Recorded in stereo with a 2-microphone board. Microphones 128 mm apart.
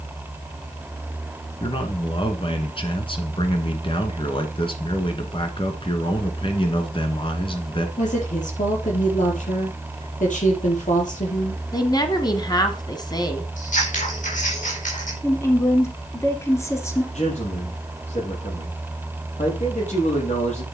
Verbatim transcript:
You're not in love by any chance and bringing me down here like this merely to back up your own opinion of them eyes and that... Was it his fault that he loved her? That she had been false to him? They never mean half they say. In England, they consist not... Gentlemen, said Mackay, I think that you will acknowledge that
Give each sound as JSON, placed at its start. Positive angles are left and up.
{"t": 1.6, "sound": "a man speaking", "side_deg": 40, "distance_m": 2.0}
{"t": 8.0, "sound": "a woman speaking", "side_deg": 75, "distance_m": 4.5}
{"t": 11.7, "sound": "a woman speaking", "side_deg": 30, "distance_m": 1.5}
{"t": 13.6, "sound": "scissors", "side_deg": 80, "distance_m": 5.5}
{"t": 15.2, "sound": "a woman speaking", "side_deg": 20, "distance_m": 2.5}
{"t": 17.1, "sound": "a man speaking", "side_deg": 65, "distance_m": 5.5}